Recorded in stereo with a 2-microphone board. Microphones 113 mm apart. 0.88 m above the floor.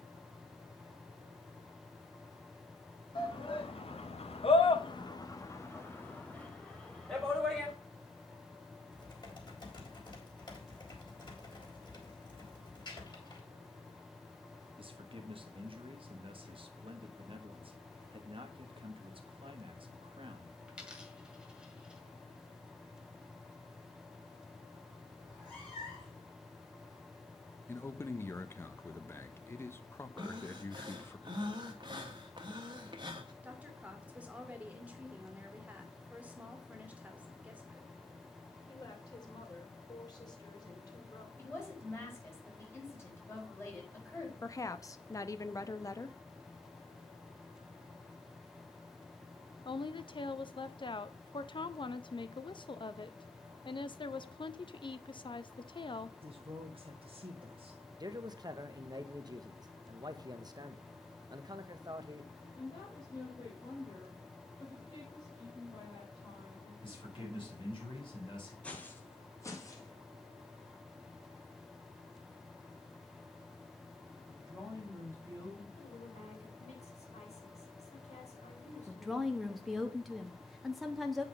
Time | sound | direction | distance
3.1 | a shout | 45° left (ahead or behind) | 1.7 m
8.9 | typing on a keyboard | 40° left (ahead or behind) | 3.5 m
14.8 | a man speaking | 50° right (ahead or behind) | 1.6 m
20.7 | a dropped coin | 10° right (ahead or behind) | 1.8 m
25.2 | a cat meowing | 10° left (ahead or behind) | 4 m
27.7 | a man speaking | 20° left (ahead or behind) | 0.8 m
30.2 | breathing | 45° right (ahead or behind) | 1.4 m
33.4 | a woman speaking | 10° right (ahead or behind) | 2 m
38.7 | a woman speaking | 35° left (ahead or behind) | 2.5 m
41.4 | a woman speaking | 20° left (ahead or behind) | 5 m
44.4 | a woman speaking | 30° left (ahead or behind) | 0.7 m
49.6 | a woman speaking | 45° left (ahead or behind) | 0.7 m
56.2 | a woman speaking | 50° right (ahead or behind) | 1.2 m
58.0 | a man speaking | 35° right (ahead or behind) | 0.9 m
62.5 | a woman speaking | 45° left (ahead or behind) | 4 m
66.8 | a man speaking | 45° left (ahead or behind) | 5 m
68.6 | footsteps | 10° left (ahead or behind) | 1.5 m
74.3 | a woman speaking | 25° left (ahead or behind) | 5.5 m
75.8 | a woman speaking | 75° left (ahead or behind) | 4 m
78.9 | a woman speaking | centre (ahead or behind) | 1.0 m